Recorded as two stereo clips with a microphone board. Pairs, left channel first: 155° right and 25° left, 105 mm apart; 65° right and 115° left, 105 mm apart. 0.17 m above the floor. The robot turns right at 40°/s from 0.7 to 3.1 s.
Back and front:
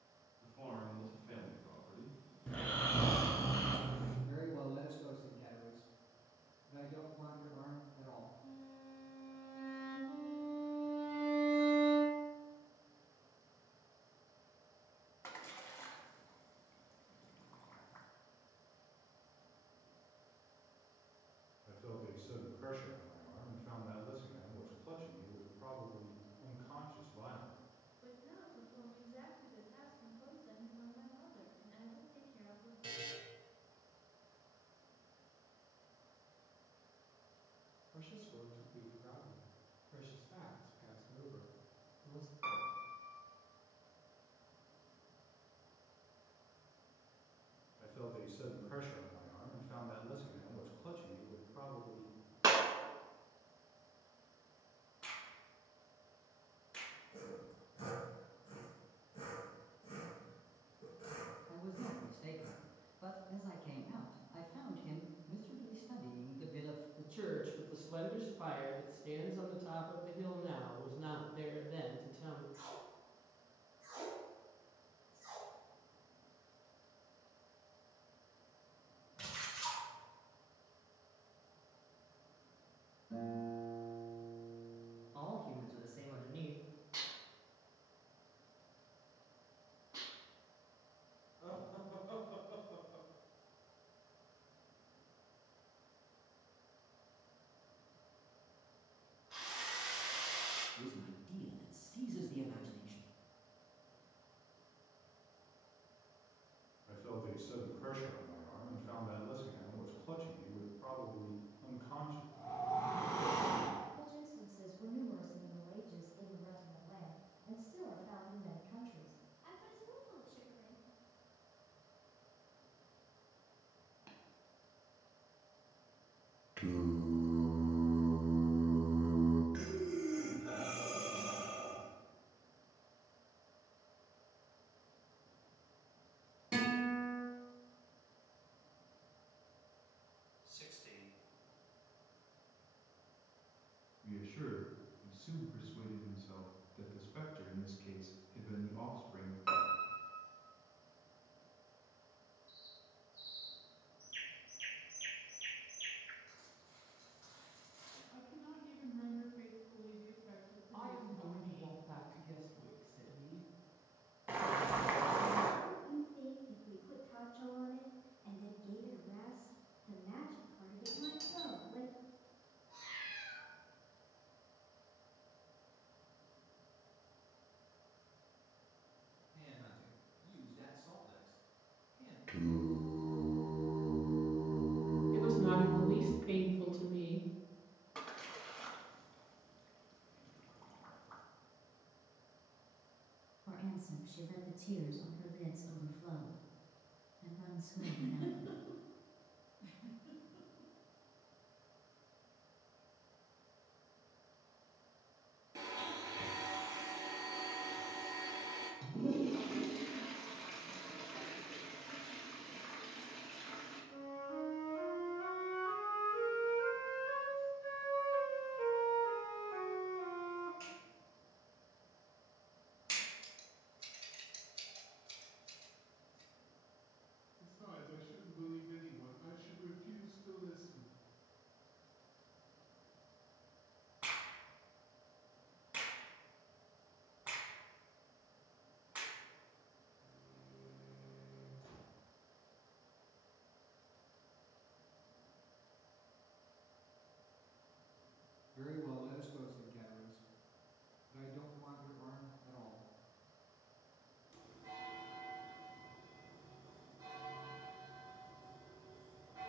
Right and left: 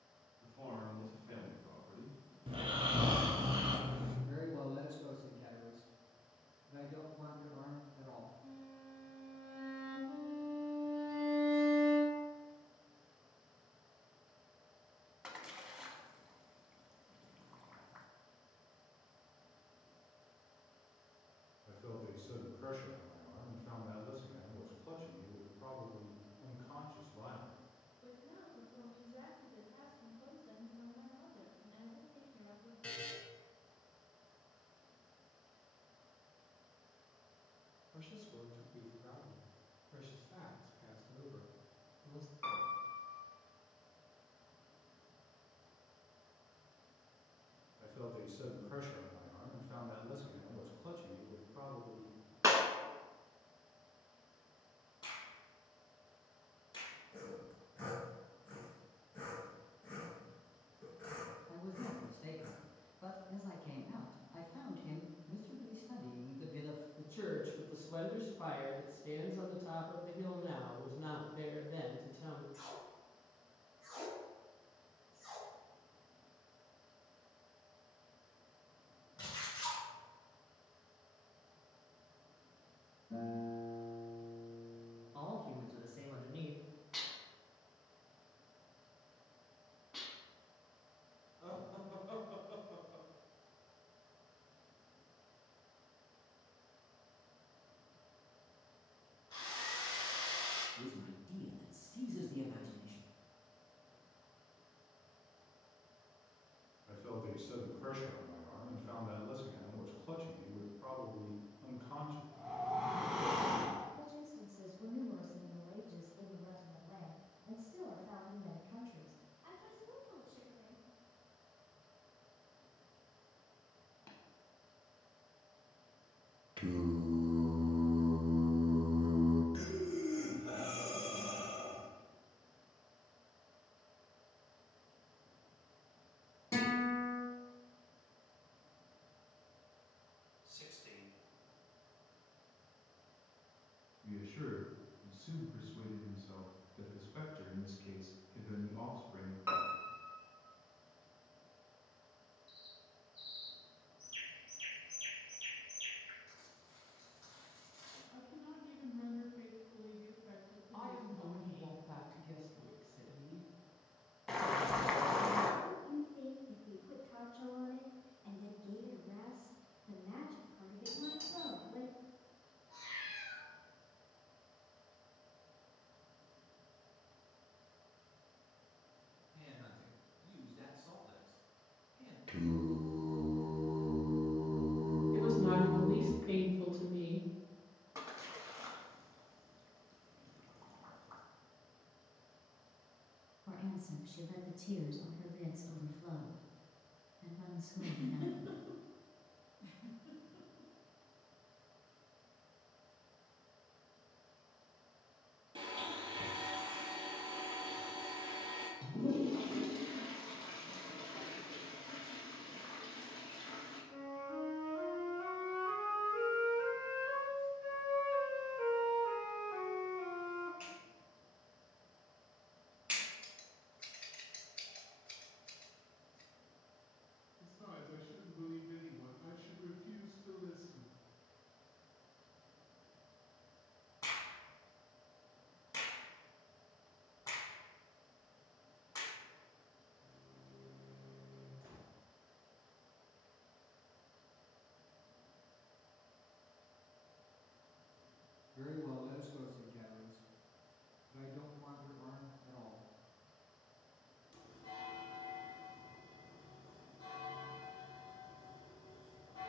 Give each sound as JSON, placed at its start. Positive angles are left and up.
{"t": 0.4, "sound": "a man speaking", "azimuth_deg": 110, "distance_m": 1.8}
{"t": 2.5, "sound": "snoring", "azimuth_deg": 125, "distance_m": 0.6}
{"t": 4.3, "sound": "a man speaking", "azimuth_deg": -175, "distance_m": 2.0}
{"t": 8.4, "sound": "a violin", "azimuth_deg": 175, "distance_m": 0.9}
{"t": 10.1, "sound": "a violin", "azimuth_deg": 90, "distance_m": 0.7}
{"t": 15.2, "sound": "a splash", "azimuth_deg": -175, "distance_m": 0.6}
{"t": 21.6, "sound": "a man speaking", "azimuth_deg": -30, "distance_m": 1.7}
{"t": 28.0, "sound": "a woman speaking", "azimuth_deg": -85, "distance_m": 1.6}
{"t": 32.8, "sound": "a buzzer", "azimuth_deg": 10, "distance_m": 0.6}
{"t": 37.9, "sound": "a man speaking", "azimuth_deg": -165, "distance_m": 1.5}
{"t": 42.4, "sound": "a piano", "azimuth_deg": -20, "distance_m": 1.3}
{"t": 47.8, "sound": "a man speaking", "azimuth_deg": 140, "distance_m": 1.3}
{"t": 52.4, "sound": "breaking glass", "azimuth_deg": 60, "distance_m": 0.6}
{"t": 55.0, "sound": "a crack", "azimuth_deg": -80, "distance_m": 1.4}
{"t": 57.1, "sound": "sawing", "azimuth_deg": -140, "distance_m": 1.2}
{"t": 61.5, "sound": "a man speaking", "azimuth_deg": -105, "distance_m": 1.1}
{"t": 67.0, "sound": "a woman speaking", "azimuth_deg": -35, "distance_m": 1.1}
{"t": 72.5, "sound": "tape being pulled", "azimuth_deg": 20, "distance_m": 1.8}
{"t": 79.2, "sound": "a splash", "azimuth_deg": -75, "distance_m": 1.5}
{"t": 83.1, "sound": "a guitar", "azimuth_deg": -65, "distance_m": 1.9}
{"t": 85.1, "sound": "a man speaking", "azimuth_deg": 55, "distance_m": 1.1}
{"t": 86.9, "sound": "dishes clattering", "azimuth_deg": 25, "distance_m": 0.9}
{"t": 91.4, "sound": "laughter", "azimuth_deg": -160, "distance_m": 1.7}
{"t": 99.3, "sound": "a drill", "azimuth_deg": -60, "distance_m": 1.5}
{"t": 100.8, "sound": "a man speaking", "azimuth_deg": -75, "distance_m": 1.2}
{"t": 106.9, "sound": "a man speaking", "azimuth_deg": -170, "distance_m": 1.7}
{"t": 112.3, "sound": "a whoosh", "azimuth_deg": -170, "distance_m": 0.6}
{"t": 114.0, "sound": "a woman speaking", "azimuth_deg": 60, "distance_m": 1.9}
{"t": 119.4, "sound": "a woman speaking", "azimuth_deg": 145, "distance_m": 1.7}
{"t": 124.1, "sound": "tapping", "azimuth_deg": -20, "distance_m": 0.6}
{"t": 126.6, "sound": "singing", "azimuth_deg": 90, "distance_m": 0.5}
{"t": 129.5, "sound": "breathing", "azimuth_deg": -55, "distance_m": 1.1}
{"t": 136.5, "sound": "a guitar", "azimuth_deg": -45, "distance_m": 1.5}
{"t": 140.4, "sound": "a man speaking", "azimuth_deg": -120, "distance_m": 1.4}
{"t": 144.0, "sound": "a man speaking", "azimuth_deg": -100, "distance_m": 1.5}
{"t": 149.5, "sound": "a piano", "azimuth_deg": 115, "distance_m": 1.0}
{"t": 152.5, "sound": "a bird", "azimuth_deg": 90, "distance_m": 0.7}
{"t": 156.3, "sound": "crushing", "azimuth_deg": -110, "distance_m": 2.0}
{"t": 158.1, "sound": "a woman speaking", "azimuth_deg": -125, "distance_m": 1.1}
{"t": 160.7, "sound": "a woman speaking", "azimuth_deg": 0, "distance_m": 1.0}
{"t": 164.3, "sound": "boiling", "azimuth_deg": 15, "distance_m": 0.7}
{"t": 165.6, "sound": "a woman speaking", "azimuth_deg": -135, "distance_m": 1.6}
{"t": 170.8, "sound": "a doorbell", "azimuth_deg": 115, "distance_m": 1.4}
{"t": 172.7, "sound": "a cat meowing", "azimuth_deg": -115, "distance_m": 1.2}
{"t": 179.3, "sound": "a man speaking", "azimuth_deg": 40, "distance_m": 1.4}
{"t": 182.3, "sound": "singing", "azimuth_deg": 90, "distance_m": 0.9}
{"t": 185.1, "sound": "a woman speaking", "azimuth_deg": -55, "distance_m": 1.6}
{"t": 187.9, "sound": "a splash", "azimuth_deg": 125, "distance_m": 0.7}
{"t": 193.5, "sound": "a woman speaking", "azimuth_deg": -145, "distance_m": 1.2}
{"t": 197.8, "sound": "a giggle", "azimuth_deg": -170, "distance_m": 2.0}
{"t": 199.6, "sound": "a giggle", "azimuth_deg": -115, "distance_m": 1.3}
{"t": 205.6, "sound": "a blender", "azimuth_deg": 75, "distance_m": 0.6}
{"t": 208.8, "sound": "a toilet flushing", "azimuth_deg": -70, "distance_m": 1.1}
{"t": 213.9, "sound": "a flute", "azimuth_deg": 180, "distance_m": 1.6}
{"t": 220.6, "sound": "a clap", "azimuth_deg": -175, "distance_m": 1.8}
{"t": 223.2, "sound": "scissors", "azimuth_deg": 10, "distance_m": 0.8}
{"t": 227.4, "sound": "a man speaking", "azimuth_deg": -15, "distance_m": 1.7}
{"t": 234.0, "sound": "a crack", "azimuth_deg": -40, "distance_m": 1.1}
{"t": 240.0, "sound": "a microwave", "azimuth_deg": 95, "distance_m": 1.2}
{"t": 241.6, "sound": "a gunshot", "azimuth_deg": 175, "distance_m": 1.3}
{"t": 248.6, "sound": "a man speaking", "azimuth_deg": -45, "distance_m": 1.1}
{"t": 254.3, "sound": "a bell", "azimuth_deg": -30, "distance_m": 1.4}